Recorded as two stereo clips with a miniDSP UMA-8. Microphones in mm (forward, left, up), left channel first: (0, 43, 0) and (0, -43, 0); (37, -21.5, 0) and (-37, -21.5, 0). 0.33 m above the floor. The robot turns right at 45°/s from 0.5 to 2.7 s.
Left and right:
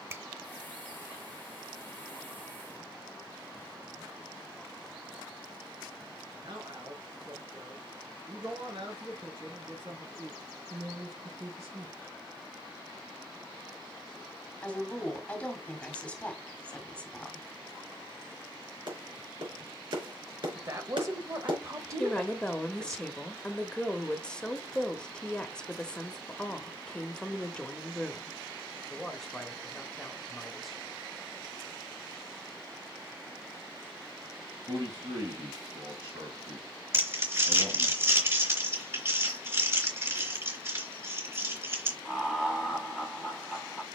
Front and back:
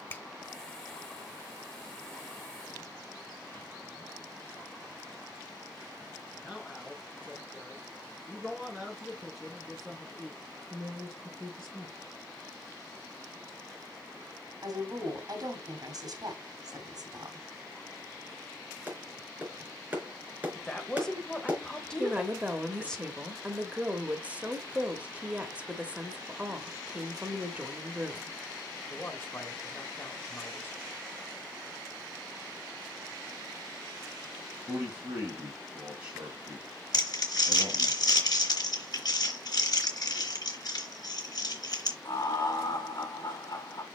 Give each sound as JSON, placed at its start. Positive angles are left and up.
{"t": 0.1, "sound": "a finger snap", "azimuth_deg": -45, "distance_m": 0.8}
{"t": 6.4, "sound": "a man speaking", "azimuth_deg": -90, "distance_m": 4.5}
{"t": 10.7, "sound": "a woman speaking", "azimuth_deg": -80, "distance_m": 3.5}
{"t": 14.6, "sound": "a woman speaking", "azimuth_deg": 165, "distance_m": 2.0}
{"t": 18.9, "sound": "a clap", "azimuth_deg": -110, "distance_m": 4.5}
{"t": 20.6, "sound": "a woman speaking", "azimuth_deg": -75, "distance_m": 1.2}
{"t": 22.0, "sound": "a woman speaking", "azimuth_deg": 150, "distance_m": 1.0}
{"t": 28.9, "sound": "a man speaking", "azimuth_deg": 5, "distance_m": 1.6}
{"t": 34.7, "sound": "a man speaking", "azimuth_deg": -110, "distance_m": 3.0}
{"t": 36.9, "sound": "crumpling", "azimuth_deg": -30, "distance_m": 2.5}
{"t": 42.0, "sound": "laughter", "azimuth_deg": -10, "distance_m": 1.9}